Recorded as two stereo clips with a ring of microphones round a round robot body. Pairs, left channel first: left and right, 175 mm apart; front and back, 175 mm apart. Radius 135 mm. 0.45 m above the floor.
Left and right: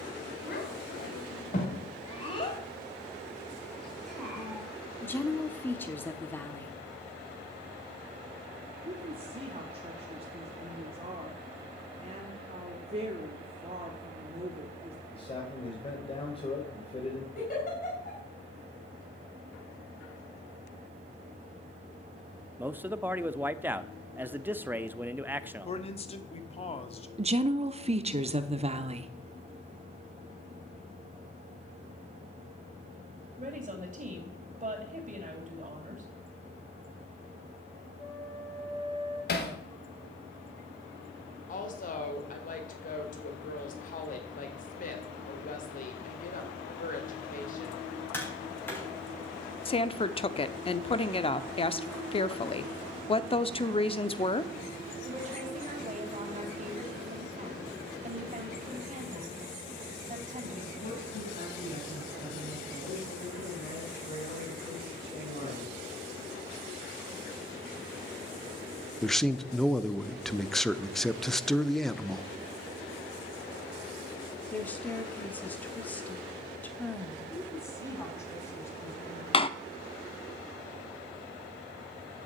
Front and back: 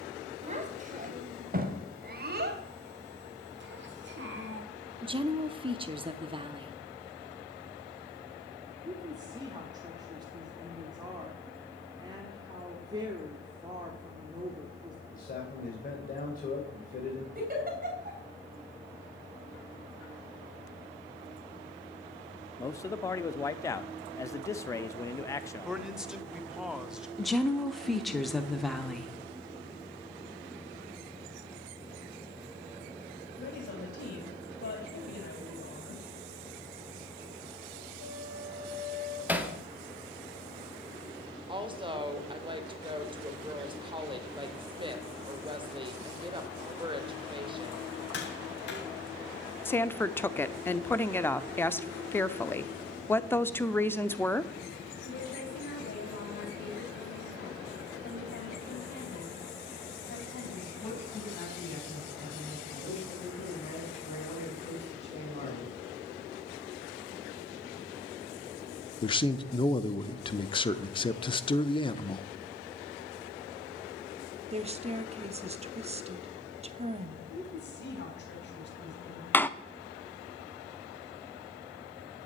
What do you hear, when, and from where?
0.4 s a child speaking: 130° left, 2.5 m; by 4.7 s 175° right, 2.5 m
5.0 s a woman speaking: 160° left, 1.0 m
8.8 s a woman speaking: 125° right, 1.5 m
15.1 s a man speaking: 35° left, 3 m
17.4 s a giggle: 140° left, 5 m
22.6 s a man speaking: 35° right, 0.7 m
25.6 s a man speaking: 95° left, 1.2 m
27.2 s a woman speaking: 90° right, 0.9 m
33.4 s a woman speaking: 40° right, 3 m
38.0 s a flute: 10° left, 4 m
39.3 s hammering: 100° left, 1.8 m
41.5 s a woman speaking: 125° left, 2 m
48.1 s tapping: 10° left, 4 m
49.6 s a woman speaking: 70° left, 0.8 m
55.0 s a woman speaking: 40° right, 3 m
60.8 s a woman speaking: 60° left, 6 m
62.7 s a man speaking: 55° left, 6 m
69.0 s a man speaking: 5° left, 0.7 m
74.5 s a woman speaking: 165° left, 0.9 m
77.3 s a woman speaking: 15° left, 4.5 m
79.3 s a door slam: 70° left, 0.7 m